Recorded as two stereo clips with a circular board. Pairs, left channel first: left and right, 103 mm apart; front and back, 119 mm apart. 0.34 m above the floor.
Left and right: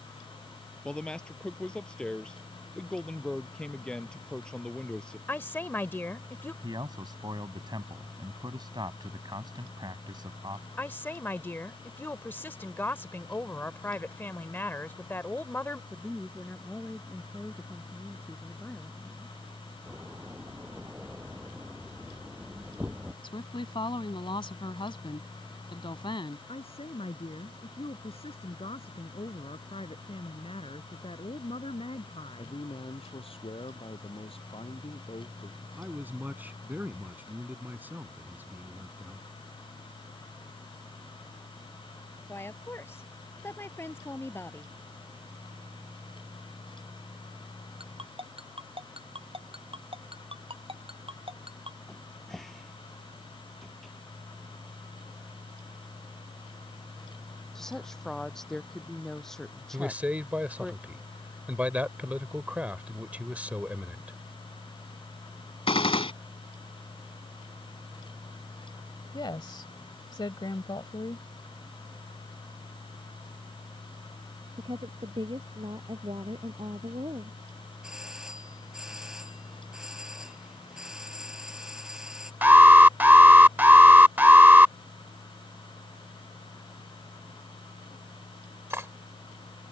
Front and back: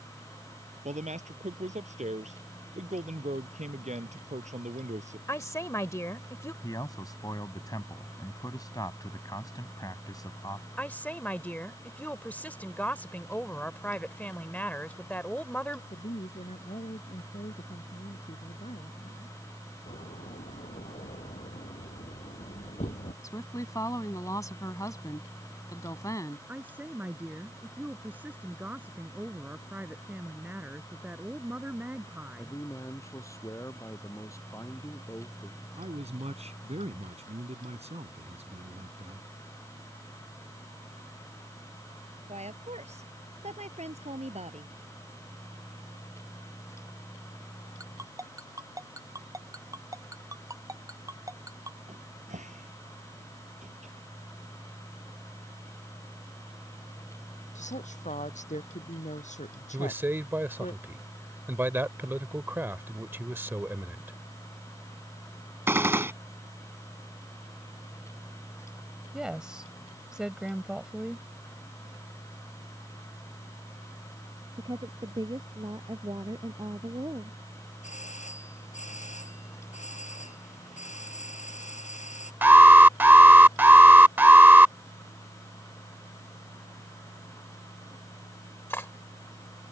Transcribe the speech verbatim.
While the master cook was upstairs, the golden bird came again to perch on the windowsill. I say, my dear, if you... He also spoiled the temple and put a stop to the constant practice of off... I say, my dear, if you will persist in gossiping over our private family matters with that old mother... The bees were not always imposed upon communities by violence. Swiftly following the loss of her husband, the Dauphin. I say, my dear, if you will persist in gossiping over our private family matters with that old mother magpie... Every man shall swear by the most binding oath of... I was much, very much wounded myself at his being left out. Why, of course. But my friends call me Bobby. Such frauds there could be no certain check. He was saved by a subtlety, and by that political craft in which he was so eminent. Yes, said Graham thoughtfully. Because it's the biggest lot of water in all the world.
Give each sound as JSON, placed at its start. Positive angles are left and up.
{"t": 0.8, "sound": "a man speaking", "azimuth_deg": 170}
{"t": 5.3, "sound": "a woman speaking", "azimuth_deg": 40}
{"t": 6.6, "sound": "a man speaking", "azimuth_deg": -55}
{"t": 10.8, "sound": "a woman speaking", "azimuth_deg": 55}
{"t": 15.9, "sound": "a woman speaking", "azimuth_deg": 15}
{"t": 19.9, "sound": "a door slam", "azimuth_deg": -15}
{"t": 23.2, "sound": "a woman speaking", "azimuth_deg": 60}
{"t": 26.5, "sound": "a woman speaking", "azimuth_deg": 105}
{"t": 32.4, "sound": "a man speaking", "azimuth_deg": 65}
{"t": 35.8, "sound": "a man speaking", "azimuth_deg": -160}
{"t": 42.3, "sound": "a woman speaking", "azimuth_deg": 155}
{"t": 47.8, "sound": "a ringtone", "azimuth_deg": -120}
{"t": 51.9, "sound": "a cupboard door", "azimuth_deg": 175}
{"t": 57.5, "sound": "a woman speaking", "azimuth_deg": 5}
{"t": 59.7, "sound": "a man speaking", "azimuth_deg": -140}
{"t": 65.7, "sound": "a gunshot", "azimuth_deg": 110}
{"t": 69.1, "sound": "a woman speaking", "azimuth_deg": 100}
{"t": 74.6, "sound": "a woman speaking", "azimuth_deg": -130}
{"t": 77.8, "sound": "a doorbell", "azimuth_deg": -5}
{"t": 82.4, "sound": "an alarm", "azimuth_deg": -130}
{"t": 88.7, "sound": "cutlery clinking", "azimuth_deg": -50}